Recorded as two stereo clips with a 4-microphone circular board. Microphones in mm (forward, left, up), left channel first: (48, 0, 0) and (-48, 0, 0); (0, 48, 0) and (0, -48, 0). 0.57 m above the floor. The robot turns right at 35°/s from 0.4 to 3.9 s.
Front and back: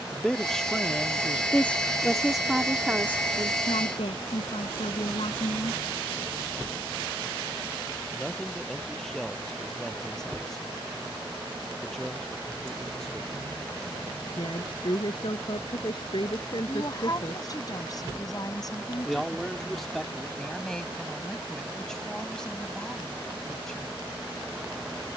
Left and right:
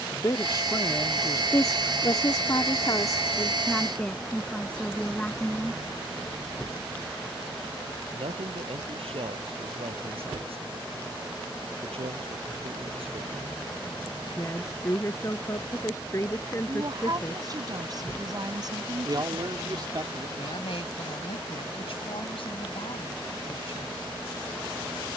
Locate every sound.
0.1 s a man speaking: 75° left; by 1.4 s 110° left
1.5 s a woman speaking: 60° left; by 3.6 s 135° left
3.7 s a woman speaking: straight ahead; by 5.8 s 10° left
8.1 s a man speaking: 85° right
14.4 s a woman speaking: 30° left
16.7 s a woman speaking: 45° right
19.1 s a man speaking: 85° right
20.4 s a woman speaking: 85° left